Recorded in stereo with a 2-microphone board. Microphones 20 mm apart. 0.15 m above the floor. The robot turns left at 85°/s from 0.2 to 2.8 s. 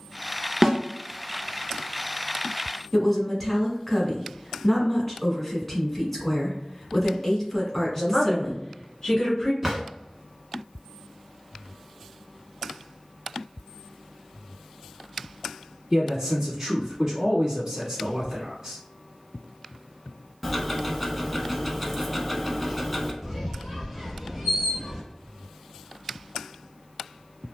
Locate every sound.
0.6 s a snare drum: 15° right (ahead or behind), 0.5 m; by 0.8 s 25° right (ahead or behind), 0.5 m
2.9 s a woman speaking: 5° left (ahead or behind), 1.1 m
7.9 s a woman speaking: 20° left (ahead or behind), 1.2 m
9.6 s a drawer: 25° right (ahead or behind), 0.9 m
15.9 s a man speaking: 30° right (ahead or behind), 1.3 m
20.4 s ticking: centre (ahead or behind), 0.6 m
23.2 s a squeak: 15° right (ahead or behind), 1.5 m